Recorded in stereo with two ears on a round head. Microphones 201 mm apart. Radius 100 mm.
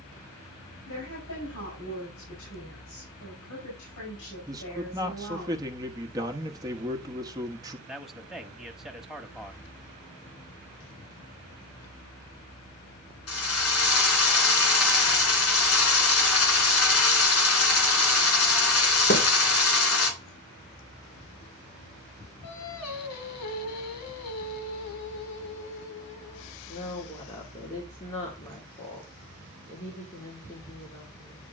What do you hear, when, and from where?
0.9 s a woman speaking: 60° left (ahead or behind), 4.5 m
4.5 s a man speaking: 15° right (ahead or behind), 1.1 m
7.9 s a man speaking: centre (ahead or behind), 0.8 m
13.3 s a drill: 70° left (ahead or behind), 3 m
19.1 s a snare drum: 40° left (ahead or behind), 2 m
22.4 s singing: 85° left, 1.4 m
26.7 s a woman speaking: 15° left (ahead or behind), 1.9 m